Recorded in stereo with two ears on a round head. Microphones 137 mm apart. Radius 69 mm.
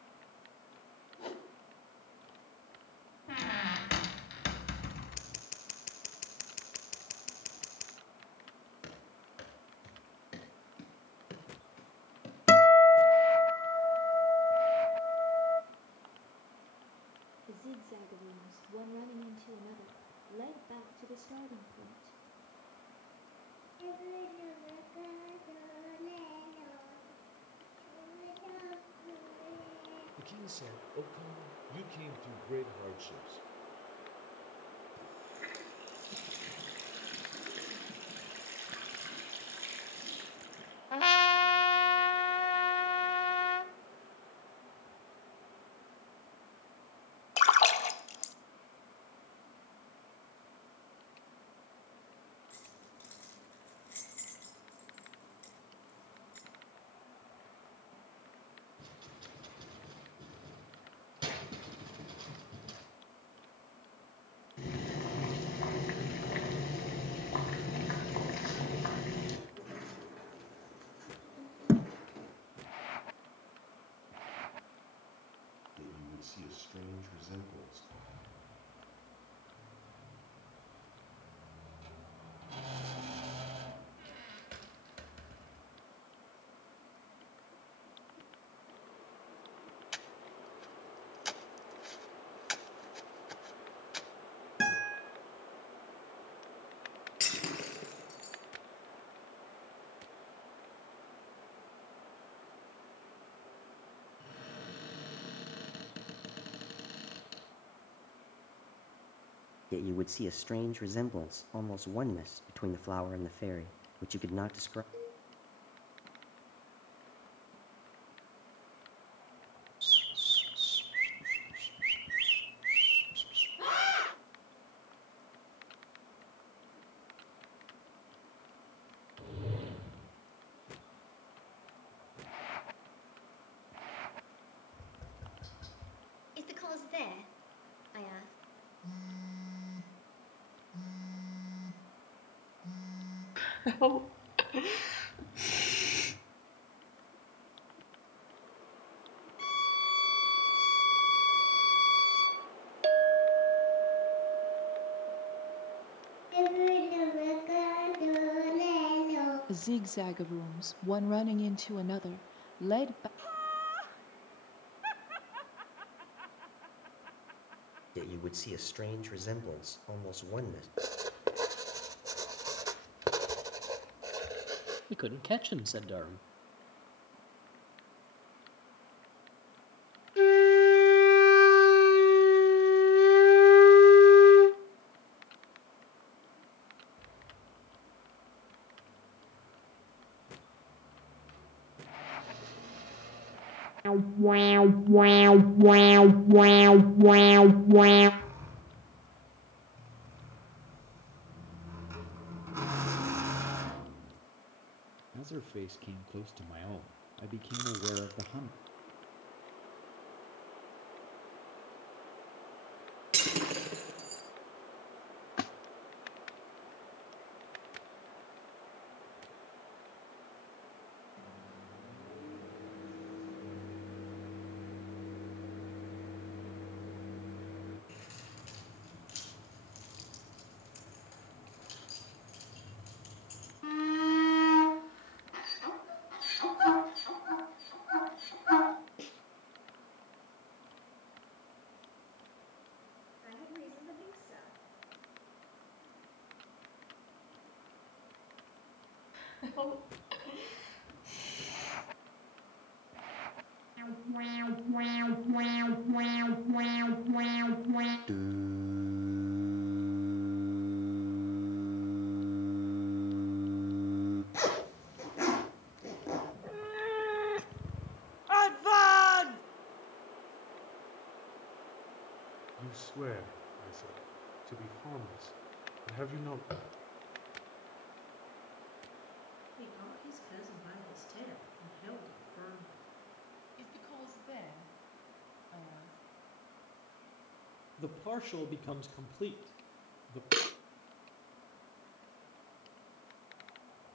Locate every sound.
1.2 s a whoosh: 40° left (ahead or behind), 2 m
3.3 s a squeak: 70° left (ahead or behind), 0.8 m
5.2 s scissors: 55° left (ahead or behind), 3 m
8.8 s running footsteps: 80° left, 5 m; by 12.4 s 45° left (ahead or behind), 5 m
12.5 s a guitar: 15° left (ahead or behind), 1.0 m
17.5 s a woman speaking: 60° right (ahead or behind), 1.5 m
23.8 s singing: 10° left (ahead or behind), 4.5 m
30.2 s a man speaking: 55° right (ahead or behind), 1.8 m
35.0 s a running tap: 15° right (ahead or behind), 4.5 m
40.9 s a trumpet: 35° left (ahead or behind), 0.7 m
47.4 s a splash: 45° left (ahead or behind), 0.8 m
52.5 s keys jangling: 15° left (ahead or behind), 6 m
58.8 s a rattle: 30° right (ahead or behind), 5 m
64.6 s boiling: 65° left (ahead or behind), 4 m
69.5 s a sliding door: centre (ahead or behind), 8.5 m
71.7 s a thud: 15° right (ahead or behind), 1.3 m
75.8 s a man speaking: 50° right (ahead or behind), 4.5 m
77.9 s a sliding door: 40° right (ahead or behind), 2 m
84.0 s a squeak: 60° right (ahead or behind), 1.0 m
89.9 s breathing: centre (ahead or behind), 0.7 m
94.6 s a guitar: 5° right (ahead or behind), 6.5 m
97.2 s breaking glass: 55° left (ahead or behind), 5.5 m
104.2 s a cupboard door: 60° left (ahead or behind), 3 m
109.7 s a man speaking: 15° left (ahead or behind), 0.6 m
114.9 s a cowbell: 50° right (ahead or behind), 4.5 m
119.8 s a bird: 75° right (ahead or behind), 2.0 m
123.6 s a scream: 20° left (ahead or behind), 8 m
129.2 s a whoosh: 40° right (ahead or behind), 2 m
134.7 s tapping: 25° left (ahead or behind), 3 m
136.4 s a woman speaking: 55° left (ahead or behind), 2.5 m
138.8 s a phone buzzing: 30° left (ahead or behind), 7.5 m
143.4 s laughter: 55° left (ahead or behind), 1.0 m
149.4 s a violin: 40° left (ahead or behind), 2.5 m
152.8 s a clink: 45° right (ahead or behind), 0.7 m
156.3 s singing: 65° left (ahead or behind), 6.5 m
159.5 s a woman speaking: 25° left (ahead or behind), 0.7 m
163.2 s laughter: 15° right (ahead or behind), 1.0 m
167.9 s a man speaking: 65° left (ahead or behind), 1.9 m
170.8 s writing: 25° right (ahead or behind), 1.1 m
174.9 s a man speaking: 30° right (ahead or behind), 0.7 m
180.2 s a flute: 70° left (ahead or behind), 0.6 m
187.0 s a sliding door: 55° right (ahead or behind), 3.5 m
193.8 s an alarm: 40° right (ahead or behind), 1.1 m
198.2 s a sliding door: 15° right (ahead or behind), 2 m
205.1 s a man speaking: 40° right (ahead or behind), 0.8 m
207.5 s chewing: 80° right, 1.5 m
213.1 s breaking glass: 45° right (ahead or behind), 6 m
215.4 s a splash: 65° left (ahead or behind), 0.8 m
221.2 s a microwave: 80° left, 8 m
227.9 s keys jangling: 45° left (ahead or behind), 7 m
233.6 s a shout: 60° left (ahead or behind), 6 m
239.0 s a snare drum: 50° left (ahead or behind), 2.5 m
243.2 s a woman speaking: 10° left (ahead or behind), 9 m
249.1 s laughter: 40° left (ahead or behind), 6 m
253.8 s an alarm: 75° right (ahead or behind), 3 m
258.1 s singing: 30° right (ahead or behind), 1.3 m
264.3 s a zipper: 20° left (ahead or behind), 6.5 m
266.3 s a cat meowing: 10° right (ahead or behind), 1.0 m
268.3 s a shout: 25° left (ahead or behind), 1.2 m
272.6 s a man speaking: 5° left (ahead or behind), 1.7 m
276.5 s tapping: 15° left (ahead or behind), 3 m
279.6 s a woman speaking: 80° left, 7.5 m
283.6 s a woman speaking: 40° left (ahead or behind), 2.5 m
287.8 s a man speaking: 40° left (ahead or behind), 1.5 m
290.3 s breaking glass: 55° right (ahead or behind), 5 m